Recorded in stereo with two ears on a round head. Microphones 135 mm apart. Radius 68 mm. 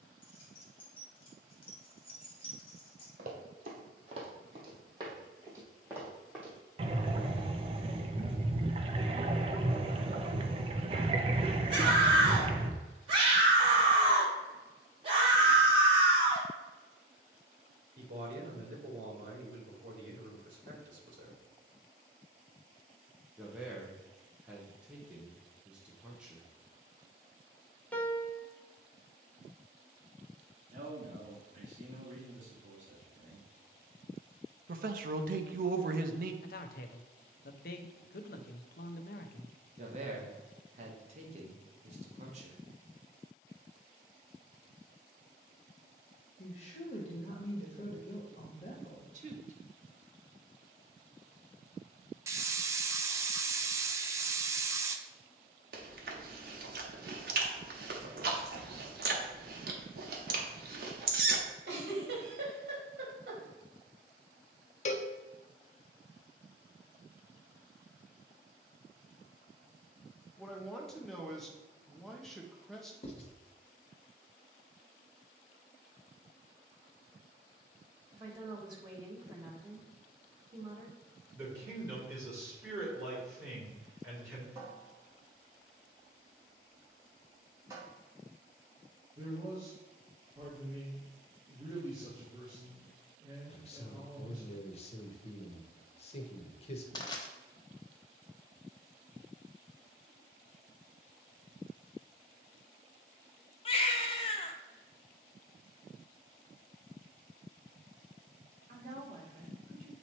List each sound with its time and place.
0.2 s keys jangling: 35° left (ahead or behind), 1.4 m
3.2 s running footsteps: 55° right (ahead or behind), 1.9 m; by 6.5 s 10° right (ahead or behind), 2.5 m
6.8 s breathing: 35° right (ahead or behind), 0.6 m
11.7 s a scream: 35° right (ahead or behind), 2.5 m
18.0 s a man speaking: 55° right (ahead or behind), 2 m
23.4 s a man speaking: 5° right (ahead or behind), 1.2 m
27.9 s a piano: 10° left (ahead or behind), 0.8 m
30.7 s a man speaking: 50° right (ahead or behind), 1.8 m
34.7 s a man speaking: 60° right (ahead or behind), 0.7 m
36.4 s a man speaking: 65° left (ahead or behind), 0.7 m
39.8 s a man speaking: 45° right (ahead or behind), 1.2 m
46.4 s a woman speaking: 40° left (ahead or behind), 1.5 m
49.1 s a woman speaking: 50° right (ahead or behind), 1.1 m
52.3 s a hiss: 20° right (ahead or behind), 0.5 m
55.7 s chewing: 65° right (ahead or behind), 1.2 m
61.7 s a giggle: 65° right (ahead or behind), 2.0 m
64.8 s a cowbell: 50° left (ahead or behind), 0.6 m
70.4 s a man speaking: centre (ahead or behind), 1.1 m
73.0 s writing: 40° left (ahead or behind), 1.1 m
78.1 s a woman speaking: 15° right (ahead or behind), 1.2 m
81.3 s a man speaking: 20° right (ahead or behind), 3 m
84.5 s a cupboard door: 20° right (ahead or behind), 1.6 m
89.2 s a man speaking: 25° right (ahead or behind), 1.9 m
93.5 s a man speaking: 45° left (ahead or behind), 1.0 m
97.0 s crushing: 25° left (ahead or behind), 1.0 m
103.7 s a baby crying: 40° left (ahead or behind), 0.8 m
108.7 s a woman speaking: 50° right (ahead or behind), 2.5 m